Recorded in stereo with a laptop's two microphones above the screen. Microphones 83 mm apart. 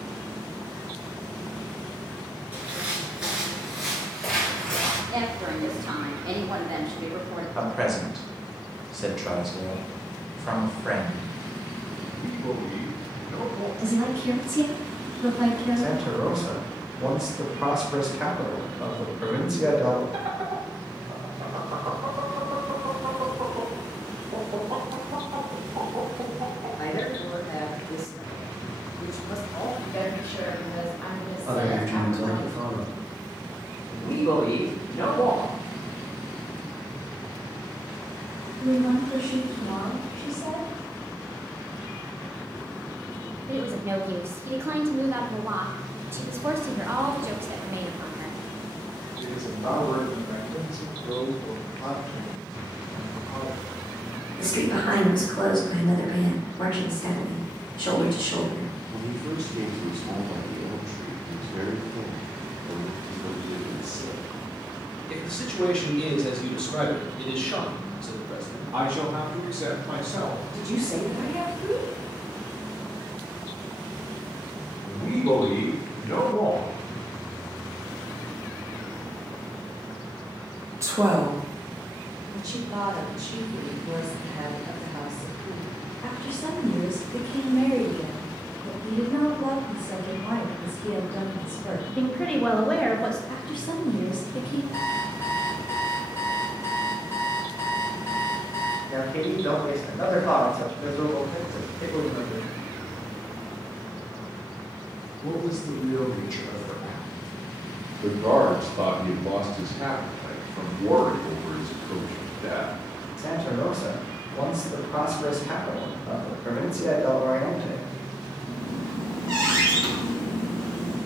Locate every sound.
2.5 s footsteps: 20° right (ahead or behind), 1.0 m; by 5.0 s 5° left (ahead or behind), 1.6 m
5.1 s a woman speaking: 55° right (ahead or behind), 1.1 m
7.5 s a man speaking: centre (ahead or behind), 0.7 m
12.0 s a man speaking: 60° left (ahead or behind), 1.5 m
13.8 s a woman speaking: 30° right (ahead or behind), 1.6 m
15.8 s a man speaking: 5° right (ahead or behind), 1.4 m
20.1 s laughter: 60° right (ahead or behind), 0.9 m
26.8 s a man speaking: 45° left (ahead or behind), 0.6 m
29.8 s a woman speaking: 25° left (ahead or behind), 1.0 m
31.4 s a man speaking: 35° right (ahead or behind), 1.3 m
33.9 s a man speaking: 45° left (ahead or behind), 1.7 m
38.6 s a woman speaking: 30° left (ahead or behind), 1.0 m
43.5 s a woman speaking: 30° right (ahead or behind), 0.5 m
49.2 s a man speaking: 50° left (ahead or behind), 2.0 m
54.4 s a woman speaking: 70° left (ahead or behind), 2.0 m
58.9 s a man speaking: 45° right (ahead or behind), 0.7 m
65.1 s a man speaking: 10° left (ahead or behind), 0.7 m
68.7 s a man speaking: 25° right (ahead or behind), 1.1 m
70.5 s a woman speaking: 35° right (ahead or behind), 1.4 m
74.8 s a man speaking: 50° left (ahead or behind), 1.0 m
80.8 s a woman speaking: 35° right (ahead or behind), 1.0 m
82.3 s a woman speaking: 45° right (ahead or behind), 1.0 m
86.0 s a woman speaking: 25° left (ahead or behind), 1.3 m
92.0 s a woman speaking: 10° left (ahead or behind), 0.6 m
93.3 s a woman speaking: 65° left (ahead or behind), 1.0 m
94.7 s an alarm clock: 30° left (ahead or behind), 0.6 m
98.9 s a man speaking: 35° left (ahead or behind), 1.1 m
105.2 s a man speaking: 45° left (ahead or behind), 1.1 m
108.0 s a man speaking: 45° right (ahead or behind), 1.4 m
113.2 s a man speaking: 30° left (ahead or behind), 0.7 m
118.5 s a squeak: 60° right (ahead or behind), 1.1 m